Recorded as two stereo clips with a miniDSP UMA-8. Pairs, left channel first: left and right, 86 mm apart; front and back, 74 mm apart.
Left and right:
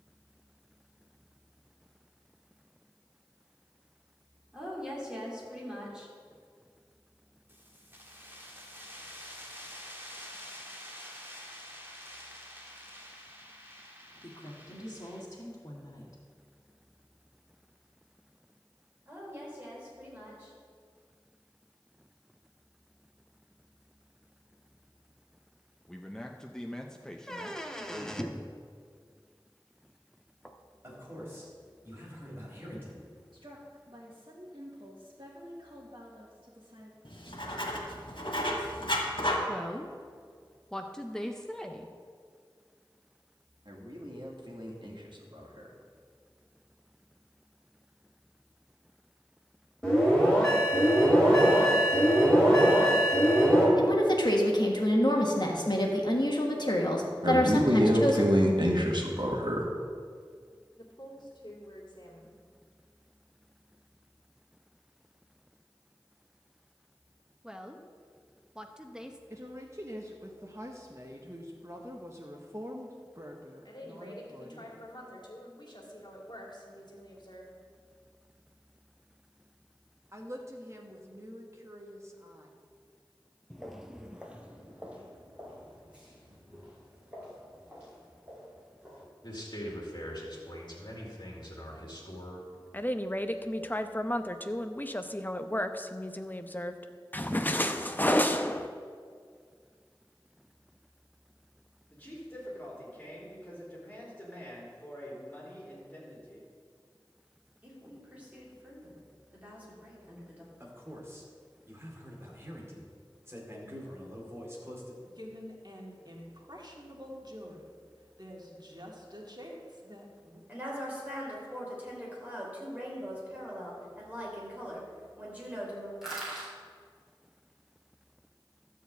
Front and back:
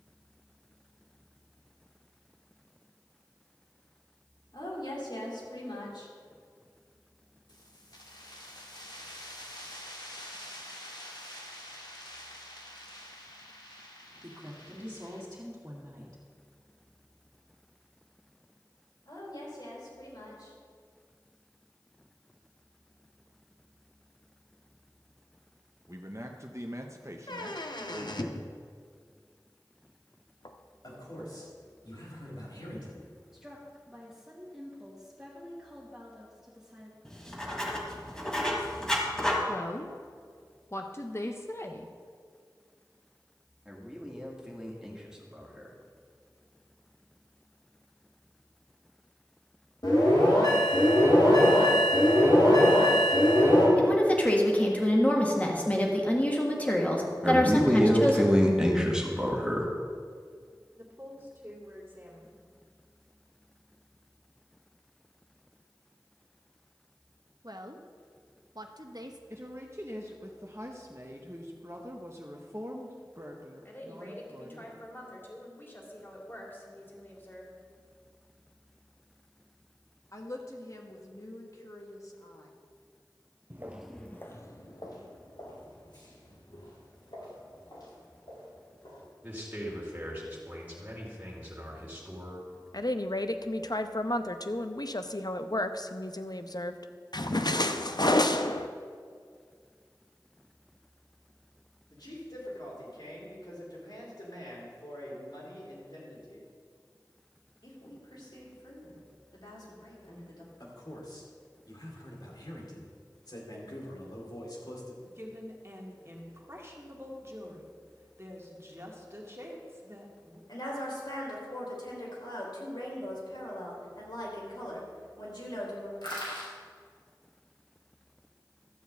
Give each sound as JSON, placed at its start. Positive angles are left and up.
{"t": 4.5, "sound": "a woman speaking", "azimuth_deg": -10, "distance_m": 3.0}
{"t": 7.5, "sound": "keys jangling", "azimuth_deg": -25, "distance_m": 1.5}
{"t": 14.2, "sound": "a woman speaking", "azimuth_deg": 125, "distance_m": 2.0}
{"t": 19.1, "sound": "a woman speaking", "azimuth_deg": -20, "distance_m": 4.5}
{"t": 25.9, "sound": "a man speaking", "azimuth_deg": 170, "distance_m": 0.6}
{"t": 27.3, "sound": "a squeak", "azimuth_deg": 5, "distance_m": 0.7}
{"t": 30.8, "sound": "a man speaking", "azimuth_deg": -30, "distance_m": 4.0}
{"t": 33.3, "sound": "a woman speaking", "azimuth_deg": -95, "distance_m": 1.6}
{"t": 37.0, "sound": "writing", "azimuth_deg": 80, "distance_m": 1.7}
{"t": 39.5, "sound": "a woman speaking", "azimuth_deg": 10, "distance_m": 0.6}
{"t": 43.6, "sound": "a man speaking", "azimuth_deg": -100, "distance_m": 1.9}
{"t": 49.8, "sound": "an alarm", "azimuth_deg": 10, "distance_m": 4.0}
{"t": 53.8, "sound": "a woman speaking", "azimuth_deg": 70, "distance_m": 1.6}
{"t": 57.2, "sound": "a man speaking", "azimuth_deg": -100, "distance_m": 1.7}
{"t": 60.8, "sound": "a woman speaking", "azimuth_deg": 120, "distance_m": 2.5}
{"t": 67.4, "sound": "a woman speaking", "azimuth_deg": -170, "distance_m": 0.9}
{"t": 69.3, "sound": "a woman speaking", "azimuth_deg": -135, "distance_m": 0.9}
{"t": 73.7, "sound": "a woman speaking", "azimuth_deg": 60, "distance_m": 2.0}
{"t": 80.1, "sound": "a woman speaking", "azimuth_deg": -40, "distance_m": 1.4}
{"t": 83.5, "sound": "footsteps", "azimuth_deg": 175, "distance_m": 1.0}
{"t": 89.2, "sound": "a man speaking", "azimuth_deg": 110, "distance_m": 2.5}
{"t": 92.7, "sound": "a woman speaking", "azimuth_deg": 20, "distance_m": 0.6}
{"t": 97.1, "sound": "a splash", "azimuth_deg": 20, "distance_m": 0.5}
{"t": 101.9, "sound": "a man speaking", "azimuth_deg": 15, "distance_m": 4.0}
{"t": 107.6, "sound": "a woman speaking", "azimuth_deg": -20, "distance_m": 3.0}
{"t": 110.6, "sound": "a man speaking", "azimuth_deg": -30, "distance_m": 2.5}
{"t": 115.1, "sound": "a woman speaking", "azimuth_deg": -125, "distance_m": 1.8}
{"t": 120.5, "sound": "a woman speaking", "azimuth_deg": -20, "distance_m": 3.5}
{"t": 126.0, "sound": "crushing", "azimuth_deg": -5, "distance_m": 4.0}